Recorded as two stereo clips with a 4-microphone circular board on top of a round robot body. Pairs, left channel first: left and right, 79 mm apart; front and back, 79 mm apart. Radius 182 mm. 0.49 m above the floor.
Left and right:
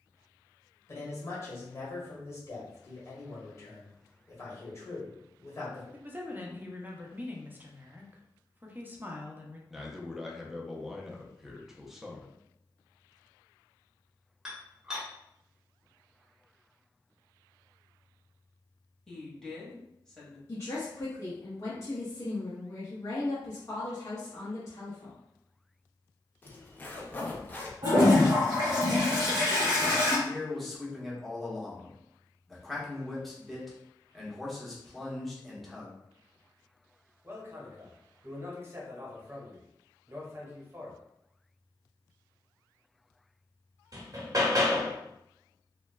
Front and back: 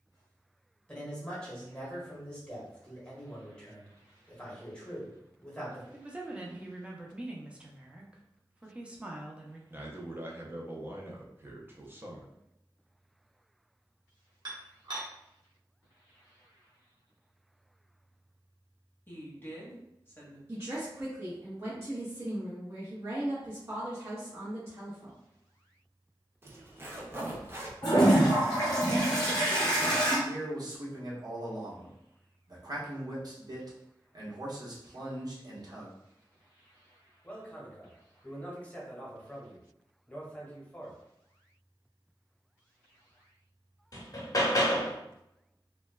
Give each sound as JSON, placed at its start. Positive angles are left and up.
{"t": 0.9, "sound": "a man speaking", "azimuth_deg": 70, "distance_m": 1.5}
{"t": 5.9, "sound": "a woman speaking", "azimuth_deg": -120, "distance_m": 0.7}
{"t": 9.7, "sound": "a man speaking", "azimuth_deg": -170, "distance_m": 0.8}
{"t": 14.4, "sound": "dishes clattering", "azimuth_deg": -170, "distance_m": 1.2}
{"t": 19.1, "sound": "a woman speaking", "azimuth_deg": 15, "distance_m": 1.2}
{"t": 20.5, "sound": "a woman speaking", "azimuth_deg": 130, "distance_m": 1.0}
{"t": 26.4, "sound": "a zipper", "azimuth_deg": 140, "distance_m": 0.8}
{"t": 27.8, "sound": "a toilet flushing", "azimuth_deg": -45, "distance_m": 0.6}
{"t": 30.3, "sound": "a man speaking", "azimuth_deg": 180, "distance_m": 1.2}
{"t": 37.2, "sound": "a man speaking", "azimuth_deg": -60, "distance_m": 1.2}
{"t": 43.9, "sound": "hammering", "azimuth_deg": -45, "distance_m": 0.6}